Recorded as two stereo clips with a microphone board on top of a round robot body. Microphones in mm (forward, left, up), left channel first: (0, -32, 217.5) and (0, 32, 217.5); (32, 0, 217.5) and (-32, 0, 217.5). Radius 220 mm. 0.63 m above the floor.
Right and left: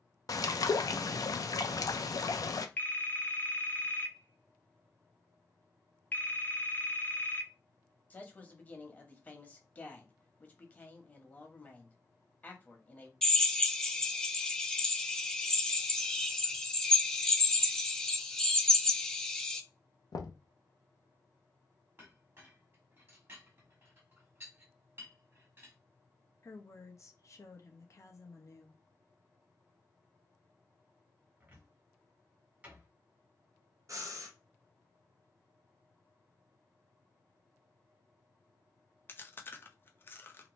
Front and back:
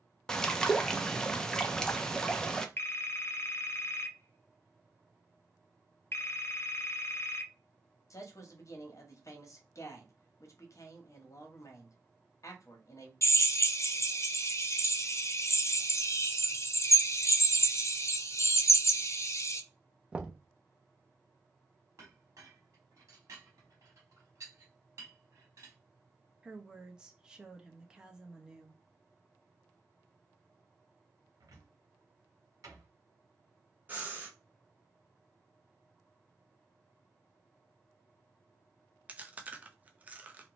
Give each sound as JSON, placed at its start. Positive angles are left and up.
{"t": 0.3, "sound": "a bird", "azimuth_deg": -80, "distance_m": 0.6}
{"t": 2.8, "sound": "a phone ringing", "azimuth_deg": -35, "distance_m": 0.7}
{"t": 8.1, "sound": "a man speaking", "azimuth_deg": -30, "distance_m": 1.1}
{"t": 13.2, "sound": "a drill", "azimuth_deg": -15, "distance_m": 0.7}
{"t": 20.1, "sound": "knocking", "azimuth_deg": -105, "distance_m": 0.6}
{"t": 22.0, "sound": "a clink", "azimuth_deg": 145, "distance_m": 1.5}
{"t": 26.4, "sound": "a woman speaking", "azimuth_deg": -105, "distance_m": 1.0}
{"t": 31.4, "sound": "a cupboard door", "azimuth_deg": 160, "distance_m": 1.6}
{"t": 33.9, "sound": "breathing", "azimuth_deg": 120, "distance_m": 1.2}
{"t": 39.1, "sound": "chewing", "azimuth_deg": -125, "distance_m": 0.8}